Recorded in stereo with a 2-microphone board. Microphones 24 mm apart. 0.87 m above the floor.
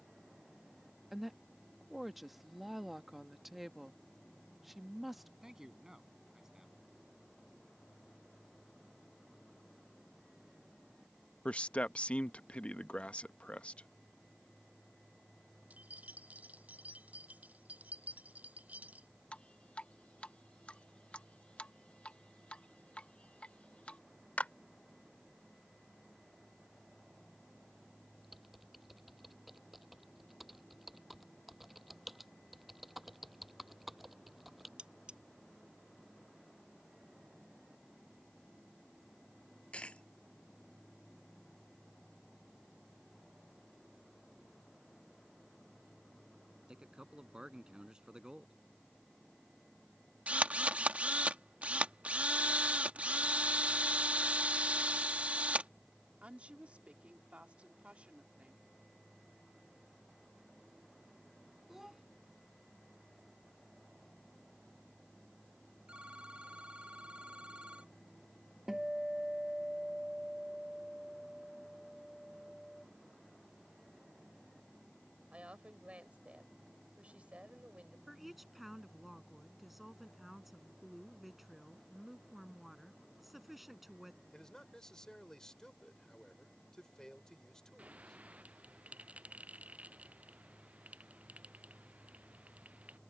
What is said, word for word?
And that gorgeous lilac on the table. She must... Thank you. No. I snapped. Her step seemed to pity the grass it pressed. Take a couple of bargain counters for the gold. And she was speaking fast and passionately. I often glanced at her, for she sat in the window. For each pound of logwood, dissolve an ounce of blue vitriol in lukewarm water, sufficient to wet. It is not necessarily stupid, however, to fail to use tools.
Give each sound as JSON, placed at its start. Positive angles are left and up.
{"t": 1.1, "sound": "a woman speaking", "side_deg": -5}
{"t": 5.4, "sound": "a man speaking", "side_deg": -20}
{"t": 11.4, "sound": "a man speaking", "side_deg": 55}
{"t": 15.7, "sound": "keys jangling", "side_deg": -85}
{"t": 19.3, "sound": "dripping", "side_deg": 50}
{"t": 24.4, "sound": "a clap", "side_deg": 75}
{"t": 28.2, "sound": "typing on a keyboard", "side_deg": -5}
{"t": 34.8, "sound": "cutlery clinking", "side_deg": -45}
{"t": 39.7, "sound": "a dropped coin", "side_deg": 55}
{"t": 46.7, "sound": "a man speaking", "side_deg": -35}
{"t": 50.3, "sound": "a drill", "side_deg": -70}
{"t": 56.2, "sound": "a woman speaking", "side_deg": -60}
{"t": 61.7, "sound": "a child speaking", "side_deg": -15}
{"t": 65.9, "sound": "a phone ringing", "side_deg": -50}
{"t": 68.7, "sound": "a guitar", "side_deg": -10}
{"t": 75.3, "sound": "a woman speaking", "side_deg": -60}
{"t": 78.1, "sound": "a woman speaking", "side_deg": -5}
{"t": 84.3, "sound": "a man speaking", "side_deg": 25}
{"t": 87.8, "sound": "a bell", "side_deg": -70}